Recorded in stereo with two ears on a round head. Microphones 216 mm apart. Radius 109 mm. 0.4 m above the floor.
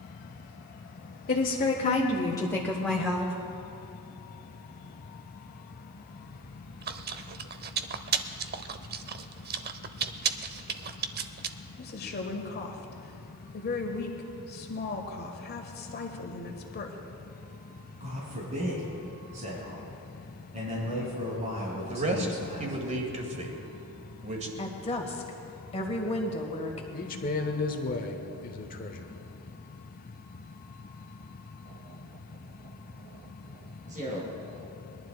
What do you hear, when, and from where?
1.3 s a woman speaking: 40° left (ahead or behind), 1.4 m; by 3.4 s 5° right (ahead or behind), 1.8 m
6.3 s chewing: 40° right (ahead or behind), 0.7 m
11.8 s a woman speaking: 40° left (ahead or behind), 1.7 m
18.0 s a man speaking: 25° right (ahead or behind), 5 m
21.9 s a man speaking: 30° right (ahead or behind), 2.0 m
24.6 s a woman speaking: 25° left (ahead or behind), 1.9 m
26.9 s a man speaking: 35° left (ahead or behind), 1.1 m
33.9 s a man speaking: 30° right (ahead or behind), 3.5 m